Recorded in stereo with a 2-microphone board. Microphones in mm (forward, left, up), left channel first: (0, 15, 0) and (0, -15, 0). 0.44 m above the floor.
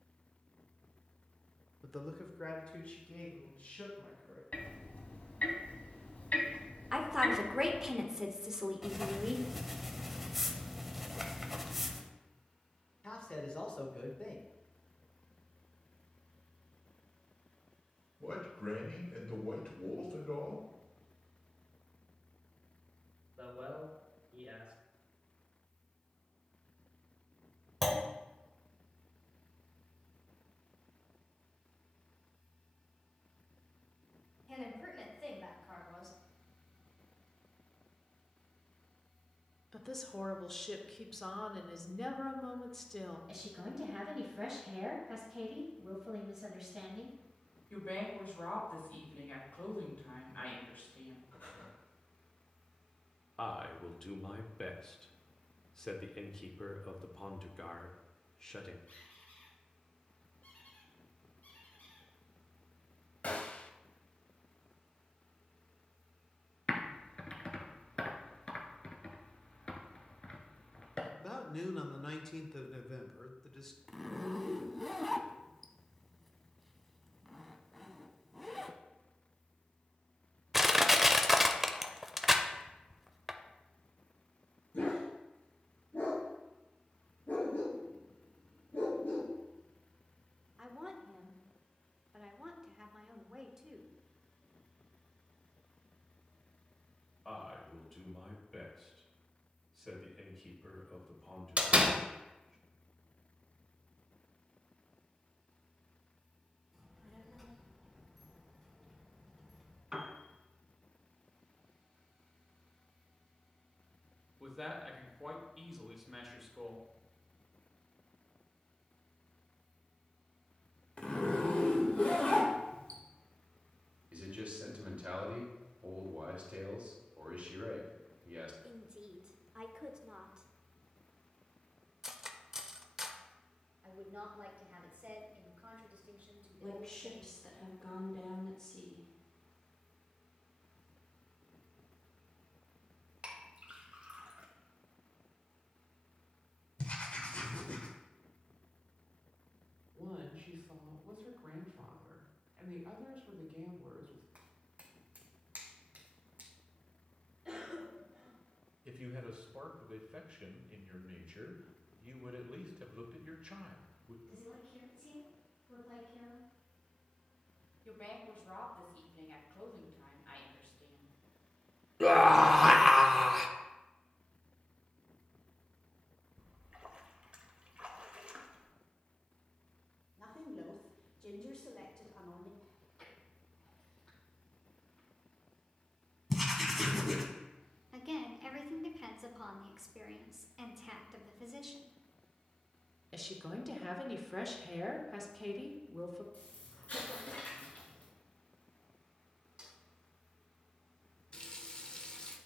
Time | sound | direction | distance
1.8 | a man speaking | centre (ahead or behind) | 0.8 m
4.5 | ticking | 60° left (ahead or behind) | 1.1 m
6.9 | a woman speaking | 15° right (ahead or behind) | 1.1 m
8.8 | writing | 5° right (ahead or behind) | 0.8 m
13.0 | a man speaking | 40° left (ahead or behind) | 1.1 m
18.2 | a man speaking | 35° left (ahead or behind) | 2.5 m
23.4 | a man speaking | 45° right (ahead or behind) | 2 m
27.8 | a clunk | 5° left (ahead or behind) | 1.1 m
34.5 | a woman speaking | 10° left (ahead or behind) | 2.5 m
39.7 | a woman speaking | 15° left (ahead or behind) | 0.8 m
43.3 | a woman speaking | 15° right (ahead or behind) | 2 m
47.7 | a woman speaking | 70° left (ahead or behind) | 3 m
51.3 | breathing | 75° left (ahead or behind) | 3.5 m
53.4 | a man speaking | 20° left (ahead or behind) | 0.7 m
58.9 | a squeak | 85° left | 2 m
63.2 | a gunshot | 55° left (ahead or behind) | 0.6 m
66.7 | typing on a keyboard | 35° left (ahead or behind) | 1.1 m
71.2 | a man speaking | 15° left (ahead or behind) | 0.9 m
73.9 | a zipper | 5° left (ahead or behind) | 0.6 m
80.5 | crushing | 5° right (ahead or behind) | 0.5 m
84.7 | a dog barking | 90° left | 3 m
90.6 | a woman speaking | 15° right (ahead or behind) | 1.0 m
97.2 | a man speaking | 10° left (ahead or behind) | 3 m
101.6 | a door slam | 50° right (ahead or behind) | 1.3 m
106.7 | a child speaking | 5° left (ahead or behind) | 2.5 m
109.9 | a piano | 15° right (ahead or behind) | 1.2 m
114.4 | a man speaking | 5° right (ahead or behind) | 1.4 m
121.0 | a zipper | 50° left (ahead or behind) | 1.4 m
124.1 | a man speaking | 50° right (ahead or behind) | 1.7 m
128.6 | a woman speaking | 30° right (ahead or behind) | 0.9 m
132.0 | cutlery clinking | 15° right (ahead or behind) | 0.6 m
133.8 | a woman speaking | 65° right (ahead or behind) | 2 m
136.6 | a woman speaking | 25° left (ahead or behind) | 1.2 m
143.2 | a clink | 45° right (ahead or behind) | 1.5 m
146.8 | writing | 50° left (ahead or behind) | 1.1 m
149.9 | a woman speaking | 50° right (ahead or behind) | 2.5 m
154.3 | footsteps | 45° right (ahead or behind) | 1.9 m
157.4 | a cough | 20° right (ahead or behind) | 1.6 m
158.8 | a man speaking | 40° right (ahead or behind) | 1.3 m
164.3 | a woman speaking | 45° left (ahead or behind) | 3 m
167.8 | a woman speaking | 60° left (ahead or behind) | 2 m
172.0 | a scream | 5° left (ahead or behind) | 0.9 m
176.4 | a splash | 40° right (ahead or behind) | 0.9 m
180.2 | a woman speaking | 30° left (ahead or behind) | 1.6 m
182.6 | chewing | 30° left (ahead or behind) | 3 m
186.3 | writing | centre (ahead or behind) | 1.4 m
187.9 | a woman speaking | 5° right (ahead or behind) | 0.9 m
193.1 | a woman speaking | 5° left (ahead or behind) | 1.0 m
196.3 | an explosion | 60° left (ahead or behind) | 3 m
199.6 | a snare drum | 35° right (ahead or behind) | 2.5 m
201.3 | a running tap | 35° left (ahead or behind) | 0.9 m